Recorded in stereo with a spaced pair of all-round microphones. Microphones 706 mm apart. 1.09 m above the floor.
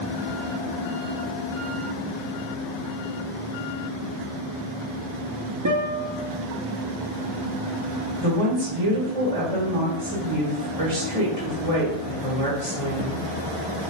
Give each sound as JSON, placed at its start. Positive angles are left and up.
{"t": 5.7, "sound": "a guitar", "side_deg": -25, "distance_m": 0.8}
{"t": 8.2, "sound": "a woman speaking", "side_deg": -40, "distance_m": 1.4}